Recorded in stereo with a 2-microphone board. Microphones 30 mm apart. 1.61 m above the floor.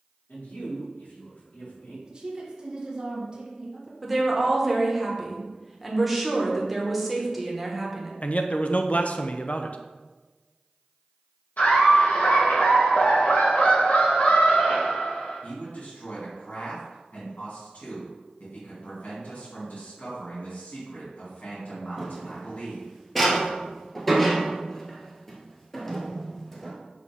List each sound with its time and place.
0.3 s a man speaking: 80° left, 3 m
2.0 s a woman speaking: 25° right (ahead or behind), 1.9 m
4.0 s a woman speaking: centre (ahead or behind), 1.4 m
8.2 s a man speaking: 50° left (ahead or behind), 0.5 m
11.6 s laughter: 80° left, 2.5 m
15.4 s a man speaking: 65° left (ahead or behind), 2.5 m
22.0 s footsteps: centre (ahead or behind), 2 m; by 26.7 s 10° left (ahead or behind), 1.9 m